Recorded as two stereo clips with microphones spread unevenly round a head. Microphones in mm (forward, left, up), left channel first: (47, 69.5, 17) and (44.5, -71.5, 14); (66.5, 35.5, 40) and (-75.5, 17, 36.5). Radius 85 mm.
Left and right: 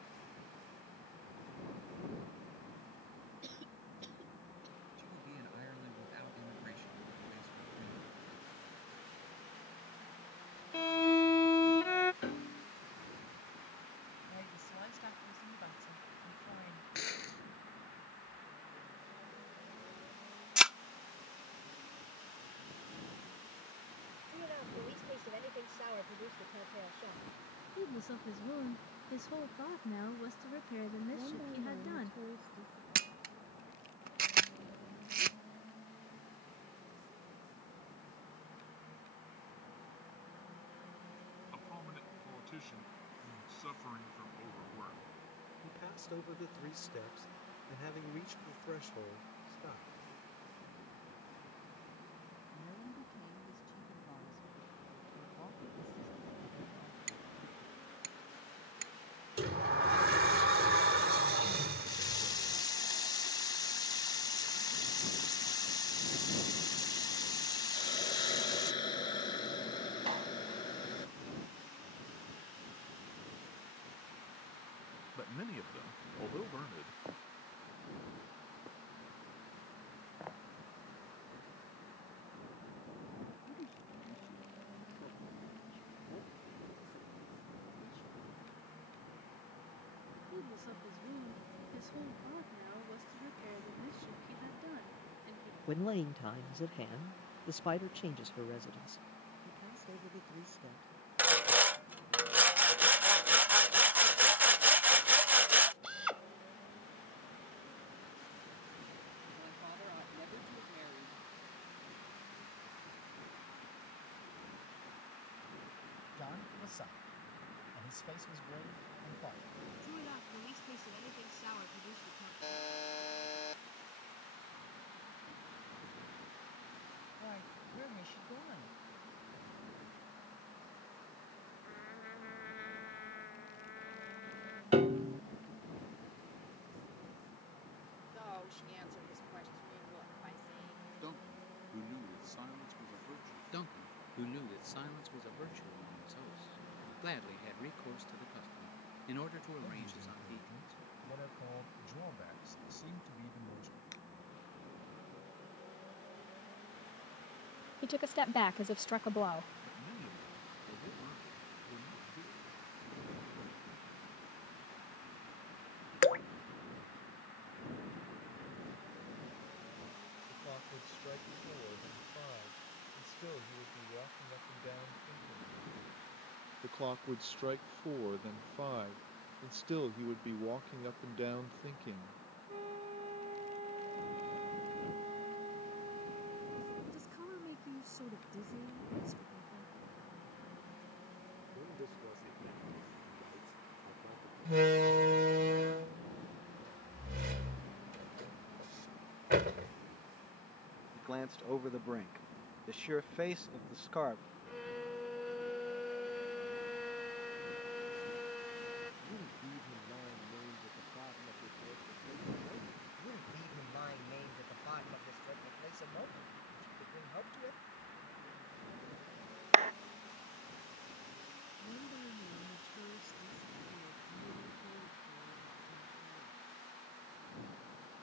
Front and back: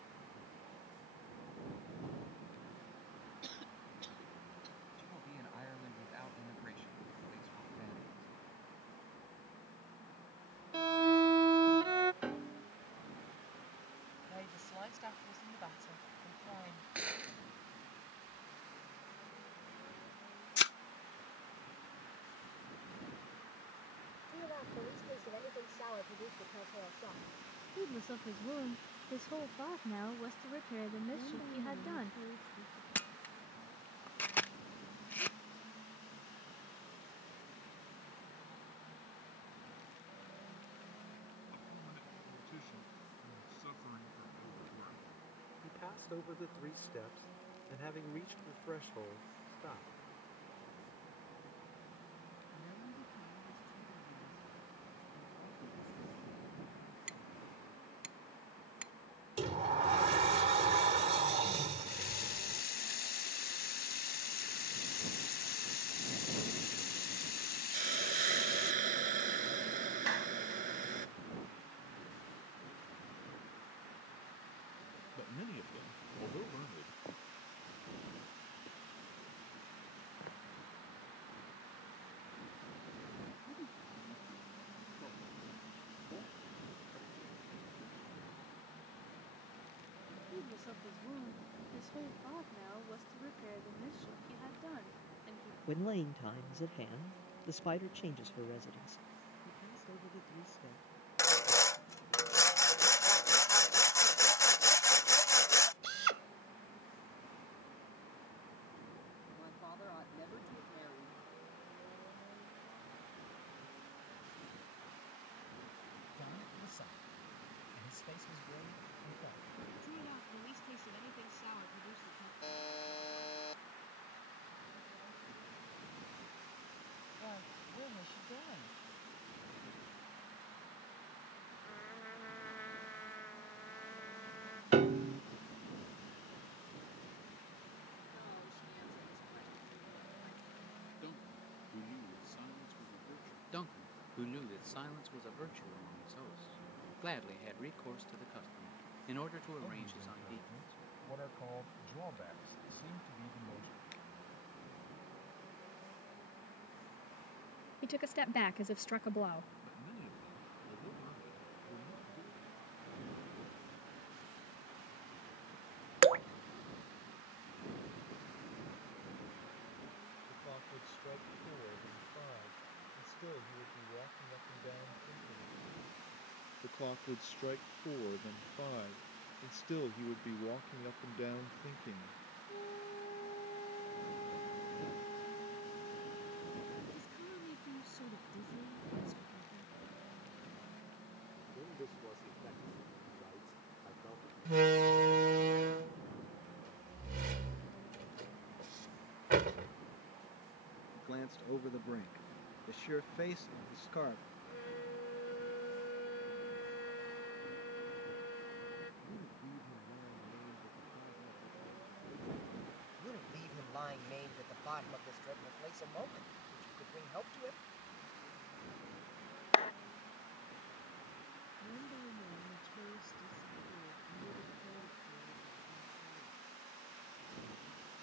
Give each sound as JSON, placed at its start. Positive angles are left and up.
{"t": 3.4, "sound": "a cough", "azimuth_deg": -145}
{"t": 5.0, "sound": "a man speaking", "azimuth_deg": -90}
{"t": 10.7, "sound": "a violin", "azimuth_deg": 145}
{"t": 12.2, "sound": "a piano", "azimuth_deg": 105}
{"t": 14.3, "sound": "a woman speaking", "azimuth_deg": 95}
{"t": 16.9, "sound": "a gunshot", "azimuth_deg": 105}
{"t": 20.6, "sound": "a thud", "azimuth_deg": -5}
{"t": 24.3, "sound": "a woman speaking", "azimuth_deg": -65}
{"t": 27.8, "sound": "a woman speaking", "azimuth_deg": 90}
{"t": 31.1, "sound": "a woman speaking", "azimuth_deg": -35}
{"t": 33.0, "sound": "a camera shutter", "azimuth_deg": -70}
{"t": 41.5, "sound": "a man speaking", "azimuth_deg": 0}
{"t": 45.6, "sound": "a man speaking", "azimuth_deg": 85}
{"t": 52.5, "sound": "a woman speaking", "azimuth_deg": 30}
{"t": 57.1, "sound": "hammering", "azimuth_deg": -90}
{"t": 59.4, "sound": "a sliding door", "azimuth_deg": -120}
{"t": 61.8, "sound": "a running tap", "azimuth_deg": 25}
{"t": 67.7, "sound": "a hiss", "azimuth_deg": 155}
{"t": 70.1, "sound": "a clap", "azimuth_deg": -155}
{"t": 75.2, "sound": "a man speaking", "azimuth_deg": 15}
{"t": 77.0, "sound": "footsteps", "azimuth_deg": -45}
{"t": 83.5, "sound": "a man speaking", "azimuth_deg": 80}
{"t": 90.3, "sound": "a woman speaking", "azimuth_deg": -85}
{"t": 95.7, "sound": "a man speaking", "azimuth_deg": 45}
{"t": 99.5, "sound": "a man speaking", "azimuth_deg": -45}
{"t": 101.2, "sound": "sawing", "azimuth_deg": -35}
{"t": 105.8, "sound": "a drill", "azimuth_deg": -175}
{"t": 109.3, "sound": "a woman speaking", "azimuth_deg": -60}
{"t": 116.2, "sound": "a man speaking", "azimuth_deg": 30}
{"t": 119.8, "sound": "a woman speaking", "azimuth_deg": 50}
{"t": 122.4, "sound": "a buzzer", "azimuth_deg": 55}
{"t": 127.2, "sound": "a woman speaking", "azimuth_deg": 65}
{"t": 131.6, "sound": "a trumpet", "azimuth_deg": 85}
{"t": 134.7, "sound": "a piano", "azimuth_deg": -135}
{"t": 138.1, "sound": "a woman speaking", "azimuth_deg": -5}
{"t": 141.0, "sound": "a man speaking", "azimuth_deg": -25}
{"t": 143.5, "sound": "a man speaking", "azimuth_deg": 90}
{"t": 149.6, "sound": "a man speaking", "azimuth_deg": 85}
{"t": 153.9, "sound": "a finger snap", "azimuth_deg": 20}
{"t": 157.8, "sound": "a woman speaking", "azimuth_deg": 30}
{"t": 159.6, "sound": "a man speaking", "azimuth_deg": 60}
{"t": 166.0, "sound": "dripping", "azimuth_deg": 135}
{"t": 170.3, "sound": "a man speaking", "azimuth_deg": 50}
{"t": 176.6, "sound": "a man speaking", "azimuth_deg": -40}
{"t": 182.5, "sound": "a flute", "azimuth_deg": -45}
{"t": 186.9, "sound": "a woman speaking", "azimuth_deg": -20}
{"t": 191.6, "sound": "a man speaking", "azimuth_deg": -85}
{"t": 194.4, "sound": "a door slam", "azimuth_deg": -135}
{"t": 200.9, "sound": "a man speaking", "azimuth_deg": -10}
{"t": 204.5, "sound": "a violin", "azimuth_deg": 0}
{"t": 209.0, "sound": "a man speaking", "azimuth_deg": 15}
{"t": 213.0, "sound": "a man speaking", "azimuth_deg": 95}
{"t": 219.5, "sound": "a clap", "azimuth_deg": -50}
{"t": 221.6, "sound": "a woman speaking", "azimuth_deg": 70}